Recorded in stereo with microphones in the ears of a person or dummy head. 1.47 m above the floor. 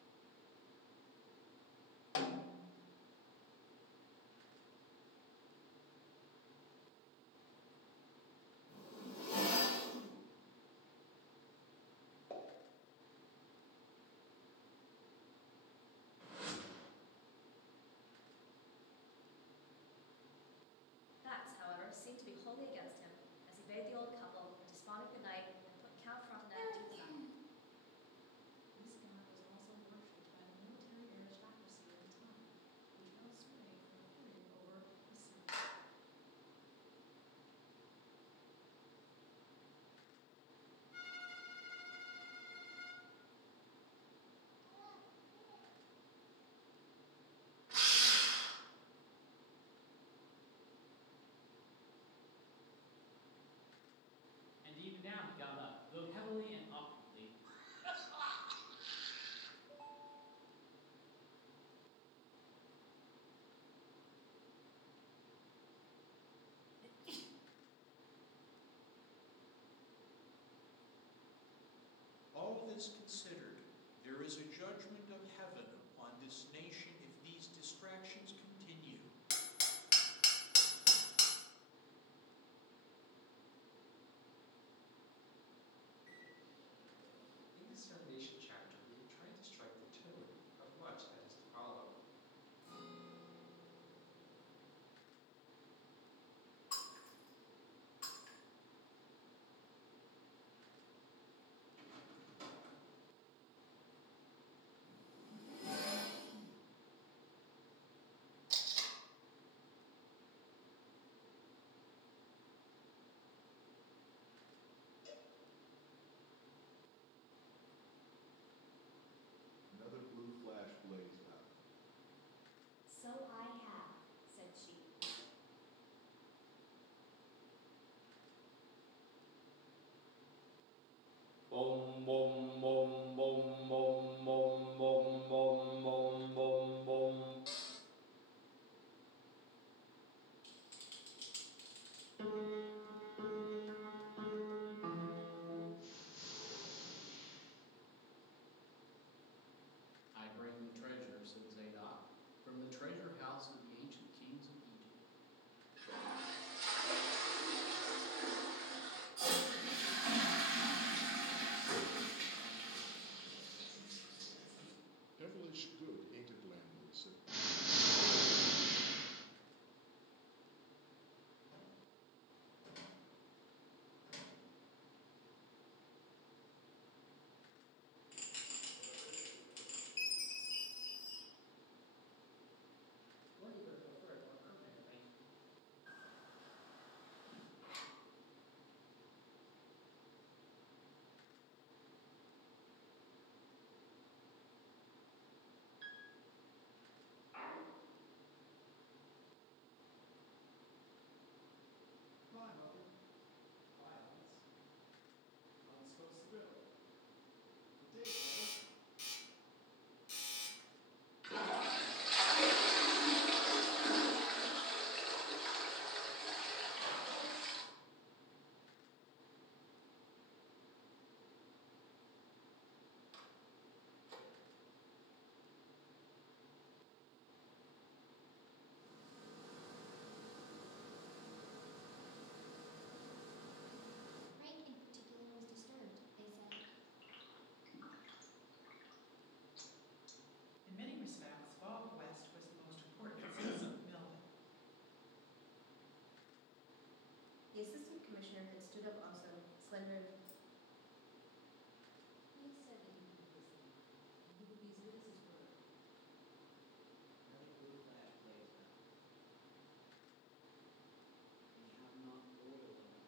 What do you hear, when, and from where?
2.1 s a snare drum: 70° left (ahead or behind), 0.6 m
8.7 s a zipper: 25° left (ahead or behind), 1.7 m
12.3 s a pop: 10° left (ahead or behind), 0.9 m
16.2 s a whoosh: 10° right (ahead or behind), 0.7 m
21.2 s a woman speaking: 50° left (ahead or behind), 0.9 m
26.5 s a child speaking: 40° right (ahead or behind), 1.6 m
28.7 s a woman speaking: 60° right (ahead or behind), 1.1 m
35.5 s a clap: 40° left (ahead or behind), 1.0 m
40.9 s a violin: 65° left (ahead or behind), 2 m
44.6 s a child speaking: 65° right (ahead or behind), 1.9 m
47.7 s a drill: 55° right (ahead or behind), 1.4 m
54.6 s a man speaking: 10° left (ahead or behind), 0.9 m
57.5 s a cough: 30° right (ahead or behind), 0.8 m
59.7 s a ringtone: 15° left (ahead or behind), 1.0 m
66.8 s a sneeze: 5° right (ahead or behind), 0.7 m
72.3 s a man speaking: 55° left (ahead or behind), 0.8 m
79.3 s hammering: 50° left (ahead or behind), 0.9 m
86.1 s a microwave: 85° right, 1.4 m
87.5 s a man speaking: 75° left (ahead or behind), 2 m
92.6 s a guitar: 65° left (ahead or behind), 2 m
96.7 s breaking glass: 45° left (ahead or behind), 1.3 m
101.8 s a rattle: 40° right (ahead or behind), 0.8 m
104.8 s a zipper: 45° left (ahead or behind), 1.8 m
108.5 s tape being pulled: 55° right (ahead or behind), 1.1 m
115.0 s a cowbell: 70° left (ahead or behind), 1.3 m
119.7 s a man speaking: 70° right (ahead or behind), 0.5 m
122.9 s a woman speaking: 30° left (ahead or behind), 1.1 m
125.0 s a snare drum: 35° right (ahead or behind), 0.5 m
131.5 s singing: 35° right (ahead or behind), 0.7 m
137.5 s a cupboard door: 25° left (ahead or behind), 0.5 m
140.4 s typing on a keyboard: 15° left (ahead or behind), 1.0 m
142.2 s a piano: 40° right (ahead or behind), 1.0 m
145.8 s an explosion: 40° left (ahead or behind), 2 m
150.1 s a man speaking: 50° left (ahead or behind), 1.1 m
155.8 s a toilet flushing: 55° right (ahead or behind), 1.0 m
159.2 s a toilet flushing: 60° right (ahead or behind), 1.4 m
165.2 s a man speaking: 30° right (ahead or behind), 0.6 m
167.3 s an explosion: 5° right (ahead or behind), 1.0 m
171.5 s a cupboard door: 55° left (ahead or behind), 2.0 m
178.1 s a bell: 40° left (ahead or behind), 1.6 m
180.0 s a chime: 60° left (ahead or behind), 0.9 m
183.4 s a man speaking: 20° left (ahead or behind), 1.0 m
185.9 s a bird: 10° left (ahead or behind), 0.8 m
187.6 s a zipper: 65° left (ahead or behind), 1.6 m
195.8 s a piano: 65° right (ahead or behind), 0.9 m
197.3 s a clunk: 10° left (ahead or behind), 1.5 m
202.2 s a man speaking: 50° left (ahead or behind), 1.5 m
208.0 s a doorbell: 55° left (ahead or behind), 1.8 m
211.2 s a toilet flushing: centre (ahead or behind), 0.6 m
216.7 s a squeak: 35° right (ahead or behind), 1.4 m
223.1 s a microwave: 45° right (ahead or behind), 1.1 m
228.7 s a rattle: 65° right (ahead or behind), 1.2 m
234.4 s a woman speaking: 70° right (ahead or behind), 0.8 m
236.5 s a gasp: 60° left (ahead or behind), 1.0 m
240.7 s a woman speaking: 10° left (ahead or behind), 1.5 m
243.2 s a cough: 65° left (ahead or behind), 0.8 m
247.5 s a woman speaking: 60° right (ahead or behind), 0.8 m
250.2 s keys jangling: 55° left (ahead or behind), 0.9 m
252.3 s a woman speaking: 25° left (ahead or behind), 1.2 m
257.2 s a man speaking: 65° right (ahead or behind), 0.7 m
261.5 s a man speaking: 85° left, 1.5 m